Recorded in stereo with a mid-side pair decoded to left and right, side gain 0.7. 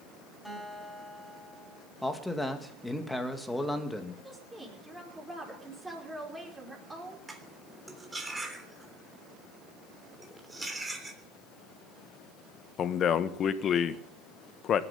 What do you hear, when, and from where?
0.5 s a guitar: 5° right, 6.5 m
2.0 s a man speaking: 5° left, 2.5 m
4.2 s a woman speaking: 15° right, 5 m
7.3 s cutlery clinking: 15° right, 3.5 m
12.8 s a man speaking: 40° left, 1.5 m